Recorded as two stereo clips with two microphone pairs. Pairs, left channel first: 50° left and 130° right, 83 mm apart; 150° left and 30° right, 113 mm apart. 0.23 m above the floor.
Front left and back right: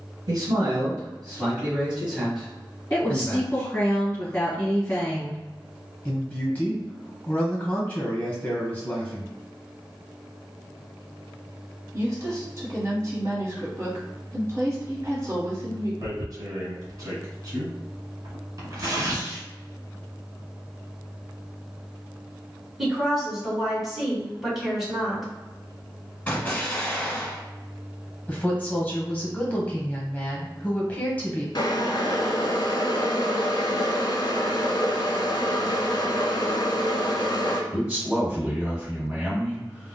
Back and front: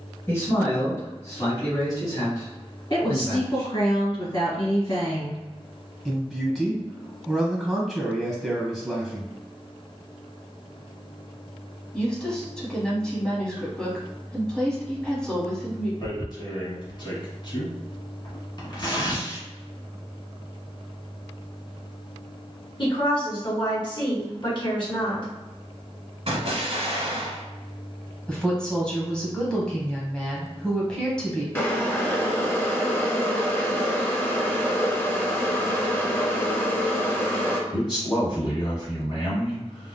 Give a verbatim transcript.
He smiled, slightly raised his hat, It was and steeple vanished. crowned, without any vane. In beauty, or on the contrary? asked Aramis, laughing. Eustace took an empty manuscript book and placed a pencil within reach. Presbyterian, take two. He crosses the wide sea, but cares not. The foot soldier was a good-looking young man who appeared to be... It's lovely of you, mammy.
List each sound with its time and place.
0.3 s a man speaking: 150° right, 1.5 m; by 3.7 s 100° left, 1.7 m
2.9 s a woman speaking: 110° left, 1.7 m
6.0 s a man speaking: 65° left, 1.1 m
11.9 s a woman speaking: 135° right, 1.2 m
16.0 s tearing paper: 170° right, 1.4 m
22.8 s a woman speaking: 140° left, 1.8 m
26.3 s an explosion: 20° right, 0.8 m
28.3 s a woman speaking: 80° left, 1.0 m
31.6 s boiling: 80° left, 0.6 m
37.7 s a man speaking: 155° left, 2.0 m